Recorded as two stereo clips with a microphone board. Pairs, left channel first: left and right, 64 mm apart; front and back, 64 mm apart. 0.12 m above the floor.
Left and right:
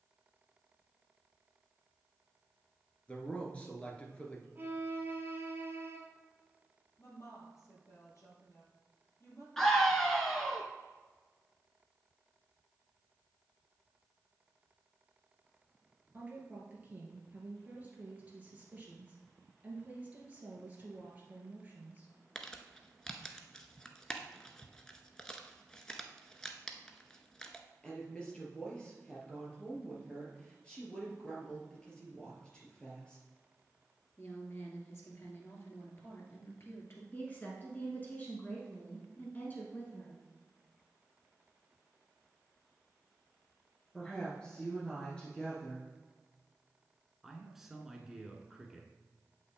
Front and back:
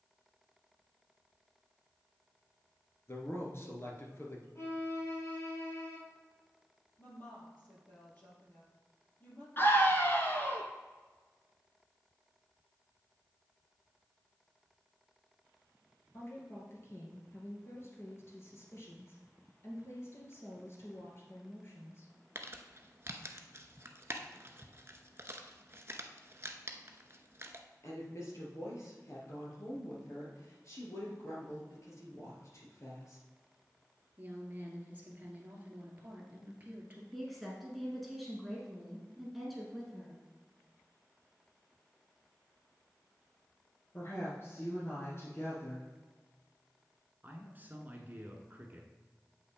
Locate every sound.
3.1 s a man speaking: 25° left, 1.7 m
4.5 s a violin: 35° right, 1.6 m
7.0 s a woman speaking: 55° left, 3.5 m
9.6 s a scream: 10° left, 1.4 m
16.1 s a woman speaking: 35° right, 2.5 m
22.4 s crumpling: 165° left, 0.7 m
27.8 s a woman speaking: 15° left, 2.5 m
34.2 s a woman speaking: 125° left, 1.9 m
37.1 s a woman speaking: 90° left, 1.8 m
43.9 s a woman speaking: 20° left, 2 m
47.2 s a man speaking: 170° right, 1.3 m